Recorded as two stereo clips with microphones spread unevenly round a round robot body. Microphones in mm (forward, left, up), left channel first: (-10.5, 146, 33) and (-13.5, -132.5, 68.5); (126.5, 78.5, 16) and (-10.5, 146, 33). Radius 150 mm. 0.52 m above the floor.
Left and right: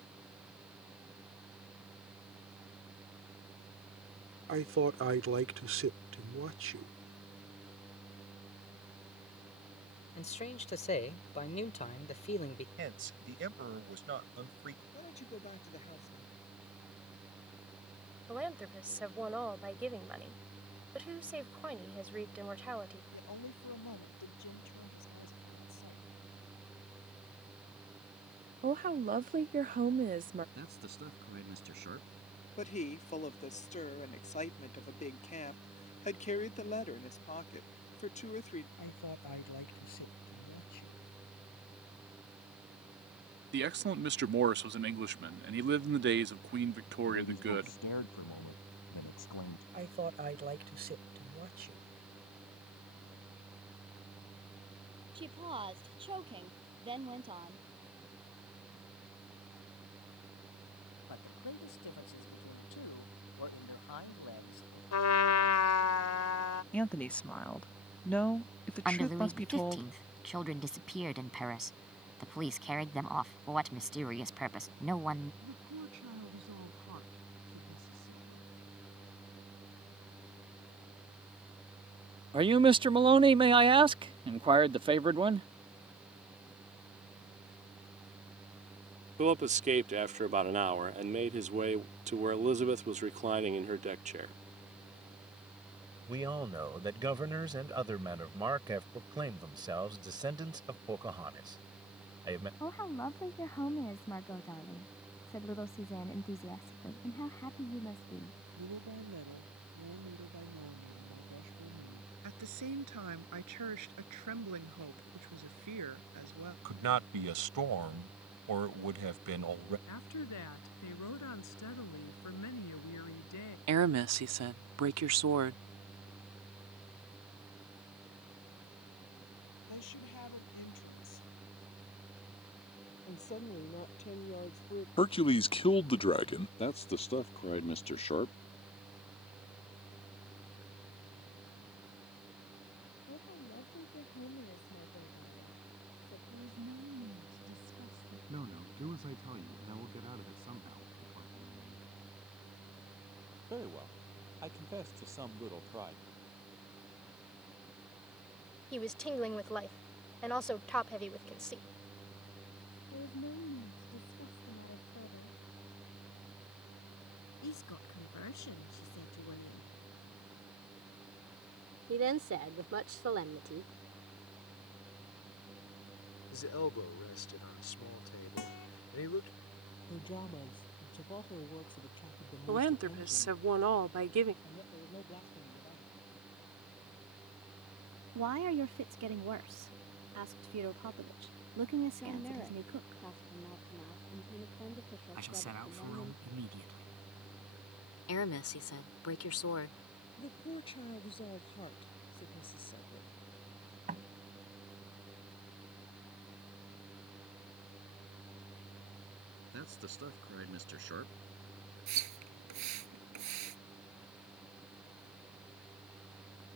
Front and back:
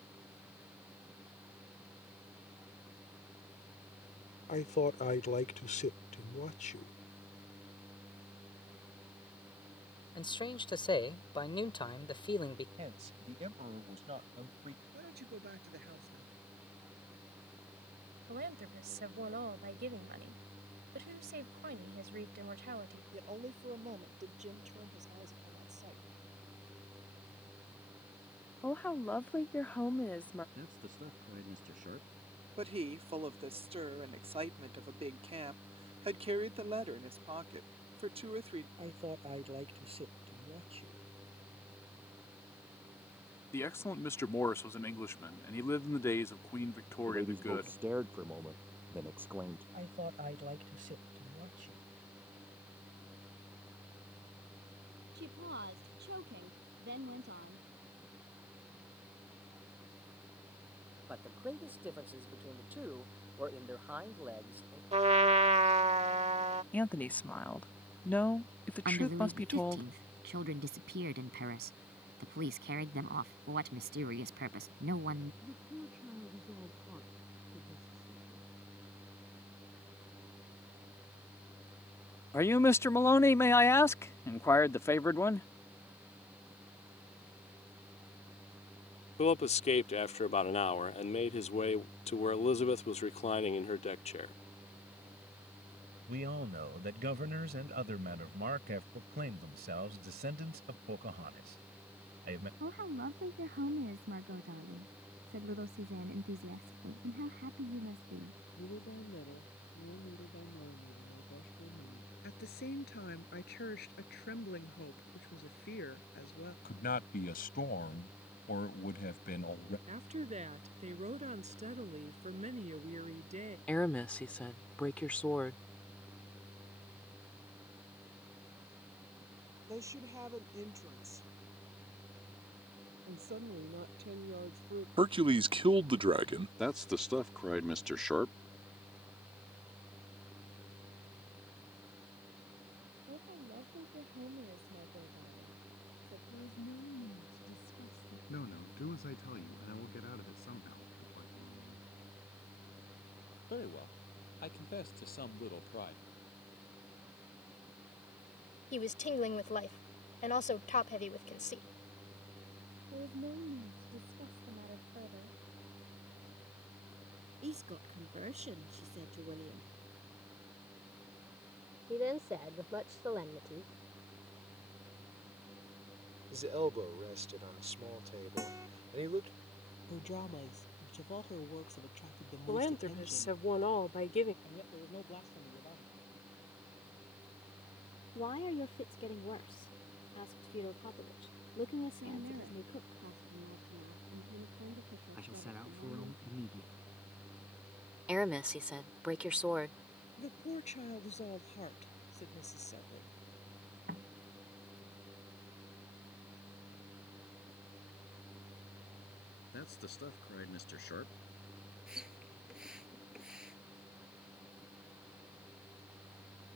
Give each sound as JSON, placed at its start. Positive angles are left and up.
{"t": 4.5, "sound": "a man speaking", "azimuth_deg": -50}
{"t": 10.2, "sound": "a man speaking", "azimuth_deg": 25}
{"t": 12.8, "sound": "a man speaking", "azimuth_deg": -140}
{"t": 14.9, "sound": "a man speaking", "azimuth_deg": 155}
{"t": 18.3, "sound": "a woman speaking", "azimuth_deg": 180}
{"t": 23.1, "sound": "a woman speaking", "azimuth_deg": 115}
{"t": 28.6, "sound": "a woman speaking", "azimuth_deg": -70}
{"t": 30.6, "sound": "a man speaking", "azimuth_deg": -145}
{"t": 32.6, "sound": "a woman speaking", "azimuth_deg": 120}
{"t": 38.8, "sound": "a man speaking", "azimuth_deg": 105}
{"t": 43.5, "sound": "a man speaking", "azimuth_deg": -70}
{"t": 47.1, "sound": "a man speaking", "azimuth_deg": 75}
{"t": 49.7, "sound": "a man speaking", "azimuth_deg": -150}
{"t": 55.1, "sound": "a woman speaking", "azimuth_deg": -165}
{"t": 61.1, "sound": "a man speaking", "azimuth_deg": 75}
{"t": 64.9, "sound": "a trumpet", "azimuth_deg": 110}
{"t": 66.7, "sound": "a woman speaking", "azimuth_deg": 25}
{"t": 68.8, "sound": "a woman speaking", "azimuth_deg": 180}
{"t": 75.4, "sound": "a woman speaking", "azimuth_deg": -120}
{"t": 82.3, "sound": "a man speaking", "azimuth_deg": -30}
{"t": 89.2, "sound": "a man speaking", "azimuth_deg": -25}
{"t": 96.1, "sound": "a man speaking", "azimuth_deg": -170}
{"t": 102.6, "sound": "a woman speaking", "azimuth_deg": 170}
{"t": 108.6, "sound": "a woman speaking", "azimuth_deg": -70}
{"t": 112.2, "sound": "a woman speaking", "azimuth_deg": -65}
{"t": 116.7, "sound": "a man speaking", "azimuth_deg": -70}
{"t": 119.9, "sound": "a woman speaking", "azimuth_deg": 115}
{"t": 123.7, "sound": "a woman speaking", "azimuth_deg": -105}
{"t": 129.7, "sound": "a woman speaking", "azimuth_deg": 85}
{"t": 133.1, "sound": "a woman speaking", "azimuth_deg": 155}
{"t": 135.0, "sound": "a man speaking", "azimuth_deg": 125}
{"t": 136.6, "sound": "a man speaking", "azimuth_deg": 60}
{"t": 143.1, "sound": "a woman speaking", "azimuth_deg": 140}
{"t": 146.3, "sound": "a woman speaking", "azimuth_deg": -40}
{"t": 148.3, "sound": "a man speaking", "azimuth_deg": -20}
{"t": 153.5, "sound": "a man speaking", "azimuth_deg": -10}
{"t": 158.7, "sound": "a woman speaking", "azimuth_deg": 5}
{"t": 162.9, "sound": "a woman speaking", "azimuth_deg": 135}
{"t": 167.4, "sound": "a woman speaking", "azimuth_deg": 115}
{"t": 171.9, "sound": "a woman speaking", "azimuth_deg": -130}
{"t": 176.3, "sound": "a man speaking", "azimuth_deg": 105}
{"t": 178.4, "sound": "a guitar", "azimuth_deg": 85}
{"t": 179.9, "sound": "a woman speaking", "azimuth_deg": 15}
{"t": 182.5, "sound": "a woman speaking", "azimuth_deg": -65}
{"t": 184.4, "sound": "a man speaking", "azimuth_deg": 20}
{"t": 188.2, "sound": "a woman speaking", "azimuth_deg": -70}
{"t": 192.0, "sound": "a woman speaking", "azimuth_deg": 175}
{"t": 195.2, "sound": "a man speaking", "azimuth_deg": -120}
{"t": 198.1, "sound": "a woman speaking", "azimuth_deg": 70}
{"t": 200.2, "sound": "a woman speaking", "azimuth_deg": 15}
{"t": 203.9, "sound": "knocking", "azimuth_deg": -155}
{"t": 209.5, "sound": "a man speaking", "azimuth_deg": -40}
{"t": 211.9, "sound": "a splash", "azimuth_deg": -120}